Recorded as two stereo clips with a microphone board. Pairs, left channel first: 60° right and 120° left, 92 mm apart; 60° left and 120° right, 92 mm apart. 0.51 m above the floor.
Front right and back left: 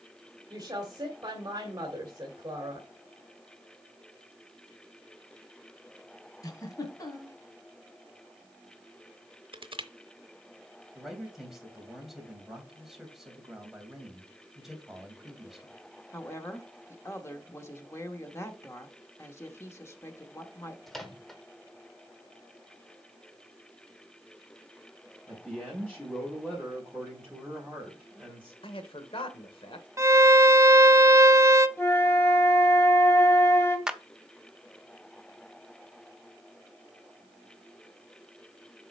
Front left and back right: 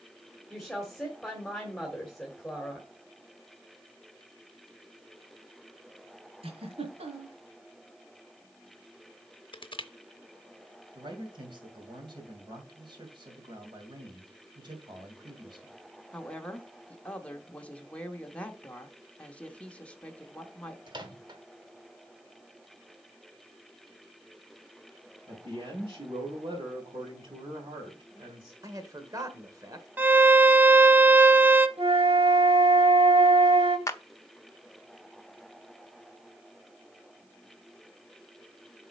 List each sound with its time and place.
0.5 s a woman speaking: 145° left, 1.7 m
6.4 s a giggle: 115° right, 2.0 m
9.5 s crushing: 95° left, 0.7 m
10.9 s a man speaking: 155° right, 2.5 m
16.1 s a woman speaking: 10° right, 1.0 m
20.9 s a microwave: 150° right, 1.2 m
25.3 s a man speaking: 145° right, 3.5 m
28.6 s a man speaking: 70° right, 1.4 m
30.0 s a violin: 175° left, 0.5 m
31.8 s a flute: 125° right, 2 m
33.9 s a clap: 45° left, 0.7 m